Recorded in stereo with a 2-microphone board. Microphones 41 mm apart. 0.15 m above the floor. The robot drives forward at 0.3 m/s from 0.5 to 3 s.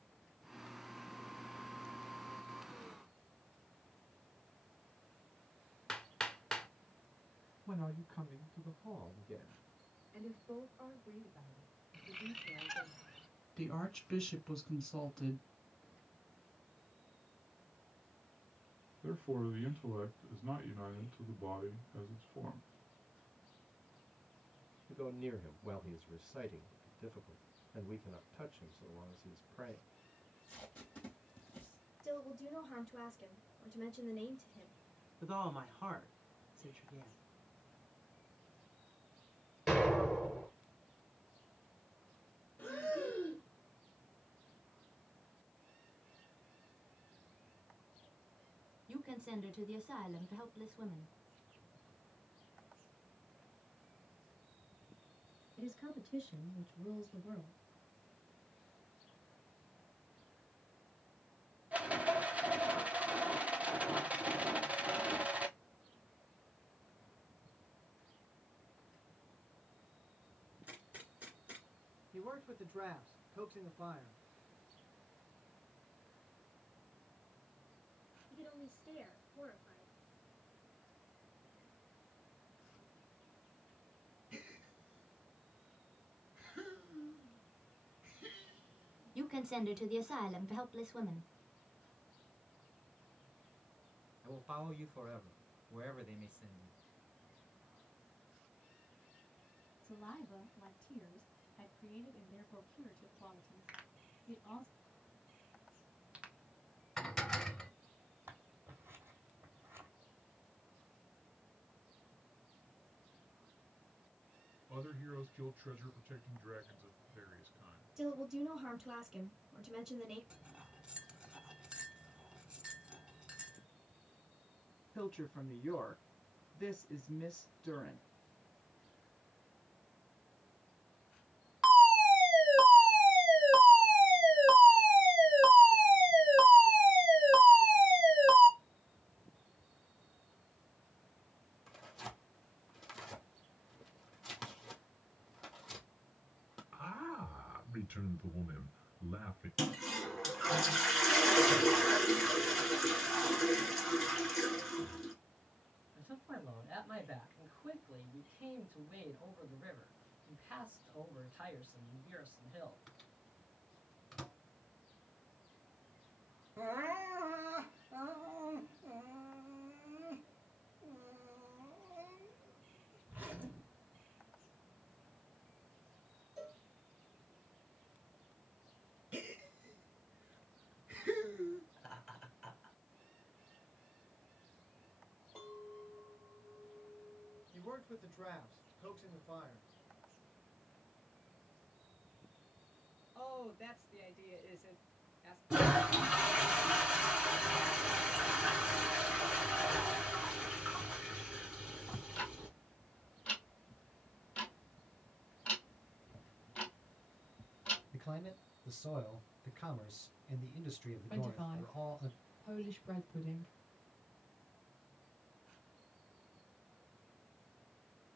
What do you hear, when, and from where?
5.9 s hammering: 15° left (ahead or behind), 0.7 m
7.7 s a man speaking: 10° right (ahead or behind), 1.2 m
10.1 s a woman speaking: 50° right (ahead or behind), 2 m
11.9 s a bird: 5° right (ahead or behind), 0.5 m
13.6 s a woman speaking: 15° left (ahead or behind), 1.1 m
19.0 s a man speaking: 35° right (ahead or behind), 1.4 m
24.9 s a man speaking: 15° right (ahead or behind), 1.1 m
30.2 s tape being pulled: 30° left (ahead or behind), 2.0 m
32.0 s a woman speaking: 15° left (ahead or behind), 2.5 m
35.2 s a woman speaking: 20° right (ahead or behind), 1.2 m
39.7 s an explosion: 10° left (ahead or behind), 3 m
42.6 s breathing: 40° left (ahead or behind), 2.5 m
48.9 s a woman speaking: 20° right (ahead or behind), 1.2 m
55.6 s a woman speaking: 10° right (ahead or behind), 2.5 m
61.7 s a rattle: 30° right (ahead or behind), 0.8 m
70.6 s a gunshot: 35° right (ahead or behind), 1.7 m
72.1 s a man speaking: 35° right (ahead or behind), 1.3 m
78.3 s a woman speaking: 20° left (ahead or behind), 2.5 m
84.3 s a gasp: 30° right (ahead or behind), 1.7 m
89.2 s a woman speaking: 10° right (ahead or behind), 1.1 m
94.2 s a man speaking: 25° right (ahead or behind), 1.2 m
99.8 s a woman speaking: 20° left (ahead or behind), 1.4 m
103.7 s a pop: 25° right (ahead or behind), 1.1 m
107.0 s dishes clattering: 10° left (ahead or behind), 0.9 m
108.3 s scissors: 80° right, 1.9 m
114.7 s a man speaking: 45° right (ahead or behind), 2.0 m
118.0 s a woman speaking: 15° right (ahead or behind), 2.0 m
120.3 s cutlery clinking: 20° right (ahead or behind), 0.7 m
125.0 s a woman speaking: 10° left (ahead or behind), 1.3 m
131.6 s a fire alarm: 15° right (ahead or behind), 2 m
141.7 s tearing paper: 5° left (ahead or behind), 1.2 m
146.7 s a man speaking: 50° right (ahead or behind), 2.5 m
149.6 s a toilet flushing: 5° left (ahead or behind), 1.6 m
155.9 s a man speaking: 35° right (ahead or behind), 2 m
162.9 s a microwave: 5° left (ahead or behind), 1.2 m
166.6 s crying: 70° right (ahead or behind), 0.6 m
173.1 s a zipper: 45° right (ahead or behind), 1.7 m
176.4 s a cowbell: 15° right (ahead or behind), 0.6 m
179.1 s a gasp: 45° right (ahead or behind), 1.5 m
181.8 s laughter: 5° left (ahead or behind), 3 m
185.3 s a clink: 10° left (ahead or behind), 3 m
187.5 s a man speaking: 10° left (ahead or behind), 2.5 m
193.2 s a woman speaking: centre (ahead or behind), 2.5 m
195.5 s a toilet flushing: 15° right (ahead or behind), 1.8 m
201.9 s ticking: 30° left (ahead or behind), 1.9 m
207.9 s a man speaking: 15° left (ahead or behind), 3 m
211.1 s a woman speaking: 10° left (ahead or behind), 3 m